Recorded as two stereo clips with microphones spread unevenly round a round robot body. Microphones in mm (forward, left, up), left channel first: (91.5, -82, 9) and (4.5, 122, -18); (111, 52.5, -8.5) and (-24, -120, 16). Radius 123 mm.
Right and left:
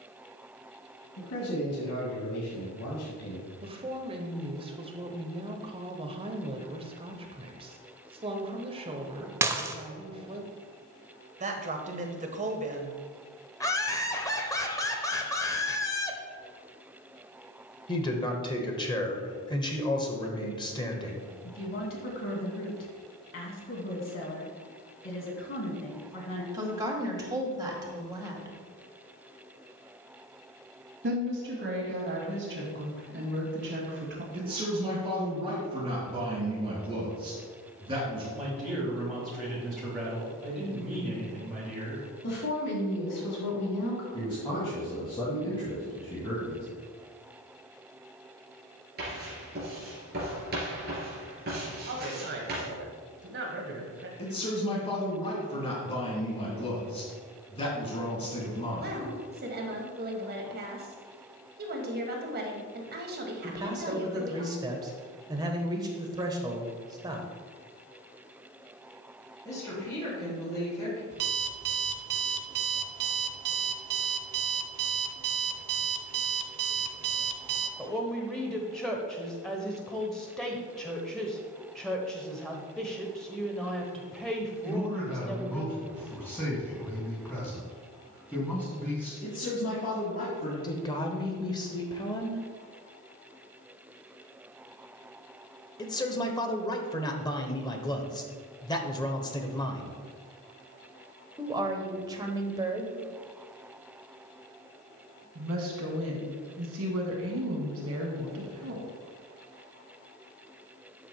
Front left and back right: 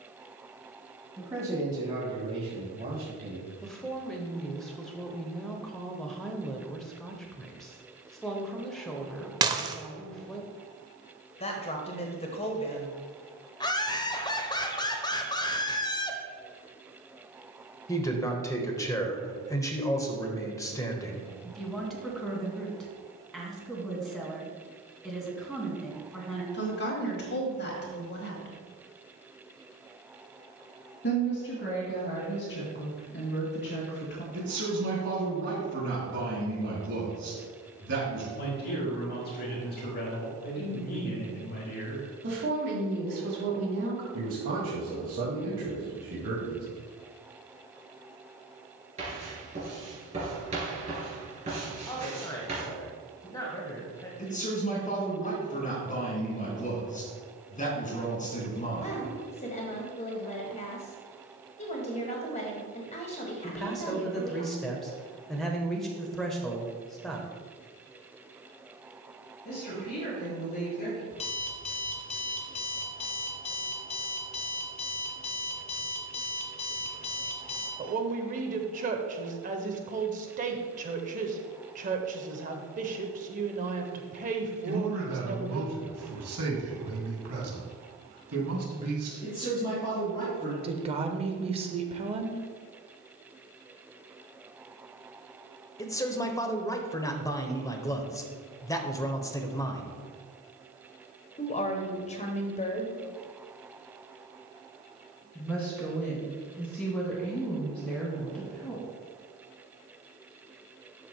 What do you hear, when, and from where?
1.2 s a man speaking: 45° right, 3 m; by 3.5 s 90° right, 2.5 m
3.6 s a woman speaking: 125° left, 0.9 m
9.4 s dishes clattering: 165° left, 0.5 m
11.4 s a man speaking: 90° left, 1.3 m
13.6 s laughter: 10° left, 1.0 m
17.9 s a man speaking: straight ahead, 1.4 m
21.4 s a woman speaking: 35° right, 2.5 m
26.5 s a woman speaking: 50° left, 2 m
31.0 s a woman speaking: 90° left, 2.5 m
34.3 s a man speaking: 175° right, 3 m
38.4 s a man speaking: 30° left, 2.5 m
42.2 s a woman speaking: 95° right, 3.5 m
44.1 s a man speaking: 140° right, 2 m
49.0 s writing: 165° left, 3 m
51.9 s a woman speaking: 125° left, 1.5 m
54.2 s a man speaking: straight ahead, 3 m
58.8 s a woman speaking: 100° left, 1.9 m
63.4 s a man speaking: 125° left, 1.1 m
69.5 s a woman speaking: 10° left, 3.5 m
71.1 s an alarm clock: 105° left, 0.7 m
77.8 s a woman speaking: 165° right, 1.0 m
84.6 s a man speaking: 155° right, 2.5 m
89.2 s a man speaking: 15° right, 3.5 m
90.6 s a woman speaking: 125° right, 0.9 m
95.8 s a man speaking: straight ahead, 1.0 m
101.4 s a woman speaking: 65° left, 1.2 m
105.3 s a woman speaking: 135° left, 2.5 m